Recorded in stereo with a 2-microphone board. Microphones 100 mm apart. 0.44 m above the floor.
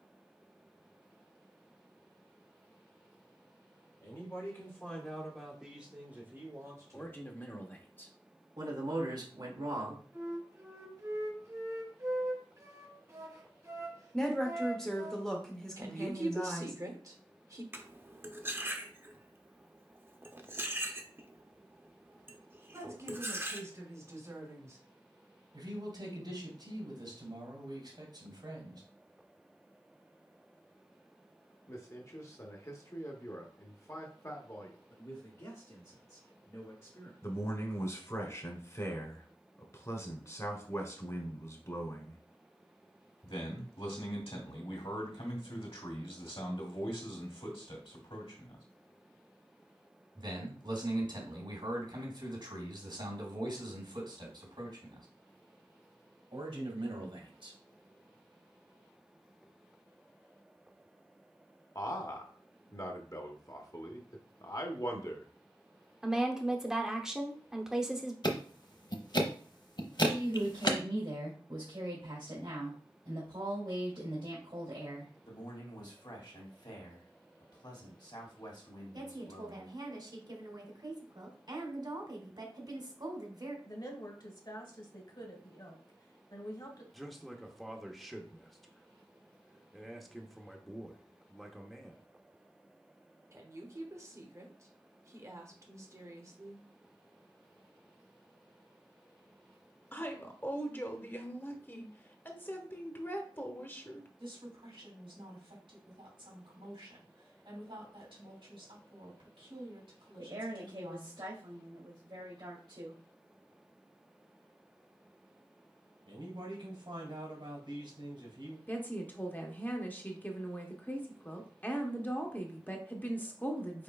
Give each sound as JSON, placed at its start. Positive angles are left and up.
{"t": 4.0, "sound": "a man speaking", "side_deg": 35, "distance_m": 1.7}
{"t": 6.9, "sound": "a man speaking", "side_deg": 20, "distance_m": 0.8}
{"t": 8.6, "sound": "a man speaking", "side_deg": -55, "distance_m": 2.5}
{"t": 10.1, "sound": "a flute", "side_deg": -35, "distance_m": 1.5}
{"t": 14.1, "sound": "a woman speaking", "side_deg": 5, "distance_m": 1.2}
{"t": 15.8, "sound": "a woman speaking", "side_deg": -40, "distance_m": 1.1}
{"t": 17.7, "sound": "cutlery clinking", "side_deg": -25, "distance_m": 0.5}
{"t": 22.7, "sound": "a woman speaking", "side_deg": -35, "distance_m": 2.0}
{"t": 25.5, "sound": "a man speaking", "side_deg": -50, "distance_m": 2.5}
{"t": 31.7, "sound": "a man speaking", "side_deg": 30, "distance_m": 0.8}
{"t": 34.9, "sound": "a man speaking", "side_deg": 35, "distance_m": 1.6}
{"t": 37.2, "sound": "a man speaking", "side_deg": 35, "distance_m": 1.2}
{"t": 43.2, "sound": "a man speaking", "side_deg": 70, "distance_m": 2.0}
{"t": 50.1, "sound": "a man speaking", "side_deg": -55, "distance_m": 3.0}
{"t": 56.3, "sound": "a man speaking", "side_deg": -65, "distance_m": 1.8}
{"t": 61.8, "sound": "a man speaking", "side_deg": 40, "distance_m": 0.8}
{"t": 66.0, "sound": "a woman speaking", "side_deg": -5, "distance_m": 0.7}
{"t": 68.2, "sound": "ticking", "side_deg": 50, "distance_m": 0.6}
{"t": 70.0, "sound": "a woman speaking", "side_deg": -55, "distance_m": 2.0}
{"t": 75.2, "sound": "a man speaking", "side_deg": 55, "distance_m": 1.9}
{"t": 78.9, "sound": "a woman speaking", "side_deg": -45, "distance_m": 1.3}
{"t": 83.7, "sound": "a woman speaking", "side_deg": 50, "distance_m": 1.4}
{"t": 86.9, "sound": "a man speaking", "side_deg": 0, "distance_m": 0.7}
{"t": 93.3, "sound": "a woman speaking", "side_deg": -35, "distance_m": 1.0}
{"t": 99.9, "sound": "a woman speaking", "side_deg": 20, "distance_m": 0.9}
{"t": 104.2, "sound": "a woman speaking", "side_deg": -65, "distance_m": 3.0}
{"t": 110.2, "sound": "a woman speaking", "side_deg": -55, "distance_m": 2.0}
{"t": 116.0, "sound": "a man speaking", "side_deg": -60, "distance_m": 2.5}
{"t": 118.7, "sound": "a woman speaking", "side_deg": 20, "distance_m": 0.8}